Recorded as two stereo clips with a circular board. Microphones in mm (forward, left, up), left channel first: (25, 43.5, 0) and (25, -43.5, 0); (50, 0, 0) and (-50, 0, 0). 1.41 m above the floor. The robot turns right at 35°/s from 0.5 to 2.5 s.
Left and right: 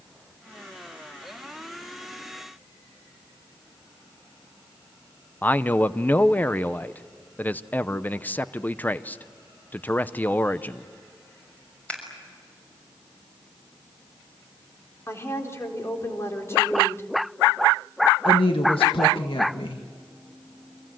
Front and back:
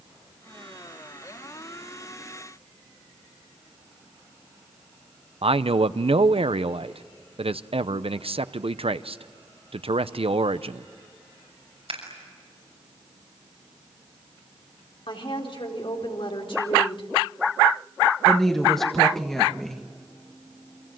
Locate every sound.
5.4 s a man speaking: 160° left, 0.7 m
11.9 s scissors: 165° left, 6.5 m
15.1 s a woman speaking: 30° left, 3.5 m
18.2 s a woman speaking: 85° left, 1.6 m